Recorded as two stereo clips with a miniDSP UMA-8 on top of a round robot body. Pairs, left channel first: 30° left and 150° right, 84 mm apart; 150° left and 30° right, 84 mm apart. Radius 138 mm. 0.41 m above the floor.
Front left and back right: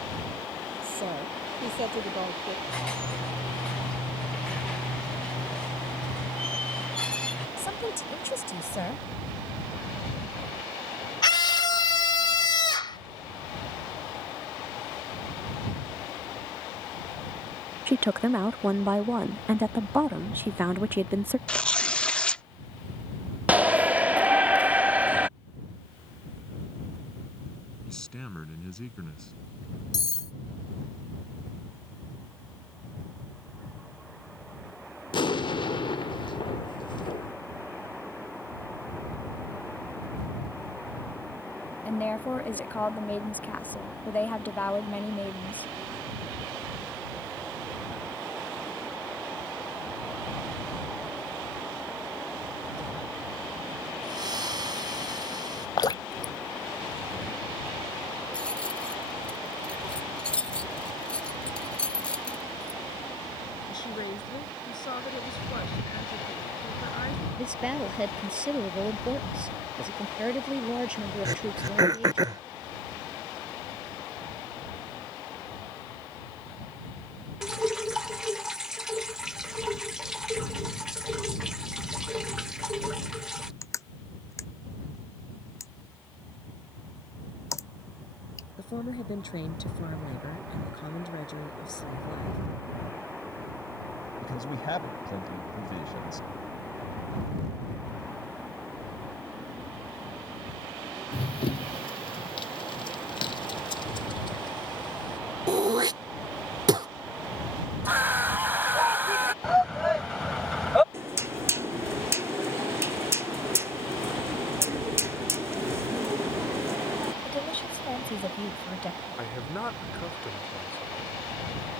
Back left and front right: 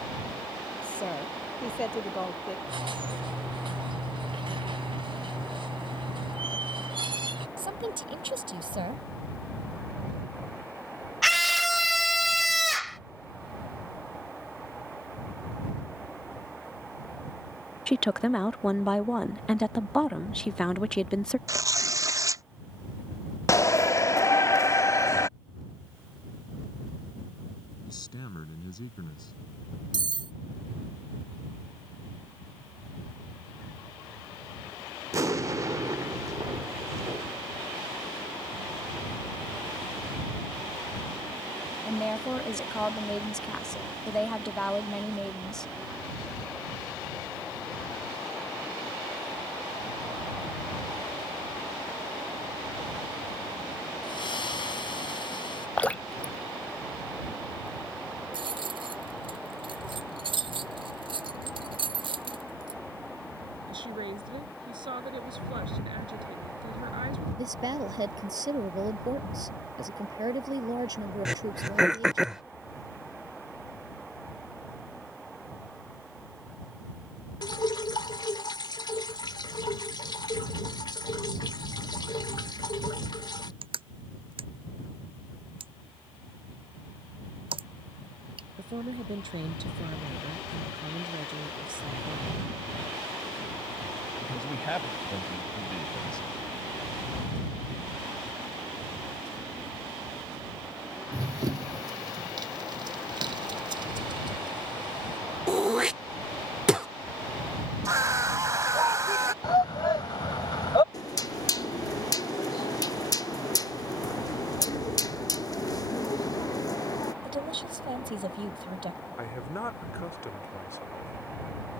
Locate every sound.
0.8 s a woman speaking: 135° right
2.7 s a squeak: 50° right
7.6 s a woman speaking: 30° right
11.2 s a scream: 60° left
17.9 s a woman speaking: 140° right
21.5 s tearing paper: 40° right
23.5 s a shout: 150° left
27.9 s a man speaking: 115° left
29.9 s cutlery clinking: 5° right
35.1 s an explosion: 20° left
41.9 s a woman speaking: 75° left
54.0 s a splash: 175° left
55.8 s dripping: 75° left
58.3 s keys jangling: 45° right
63.7 s a woman speaking: 5° right
67.4 s a woman speaking: 70° right
71.2 s throat clearing: 115° right
77.4 s dripping: 130° left
83.6 s crushing: 25° right
88.6 s a woman speaking: 5° right
94.2 s a man speaking: 70° left
101.1 s running footsteps: 20° left; by 105.2 s 5° right
105.5 s throat clearing: 110° right
107.8 s a scream: 80° right
109.4 s a shout: 115° left
110.9 s knocking: 165° left
117.2 s a woman speaking: 40° right
119.2 s a man speaking: 95° left